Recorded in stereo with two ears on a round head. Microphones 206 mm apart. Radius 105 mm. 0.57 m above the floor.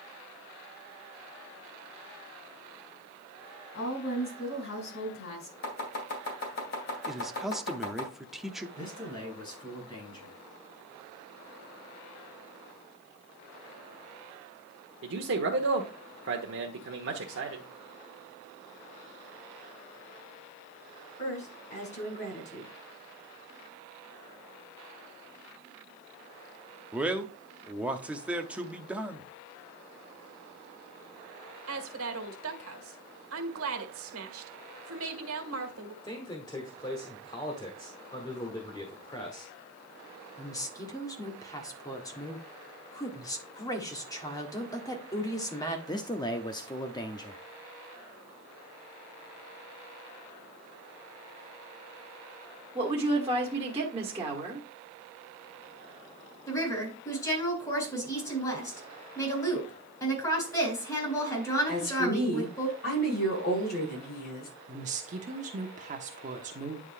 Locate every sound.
3.8 s a woman speaking: 55° left (ahead or behind), 5.5 m
5.6 s chopping: 50° left (ahead or behind), 2.5 m
7.1 s a man speaking: centre (ahead or behind), 0.7 m
8.8 s a man speaking: 25° left (ahead or behind), 5 m
15.0 s a man speaking: 60° right (ahead or behind), 1.2 m
21.2 s a woman speaking: 35° left (ahead or behind), 5.5 m
26.9 s a man speaking: 5° right (ahead or behind), 0.8 m
31.7 s a woman speaking: 70° right (ahead or behind), 1.6 m
36.0 s a man speaking: 20° left (ahead or behind), 1.3 m
40.4 s a woman speaking: 15° left (ahead or behind), 1.6 m
45.9 s a man speaking: 20° left (ahead or behind), 0.7 m
52.8 s a woman speaking: 15° right (ahead or behind), 1.4 m
56.5 s a woman speaking: 15° left (ahead or behind), 4 m
61.7 s a woman speaking: 50° left (ahead or behind), 4.5 m
64.7 s a woman speaking: 35° right (ahead or behind), 1.3 m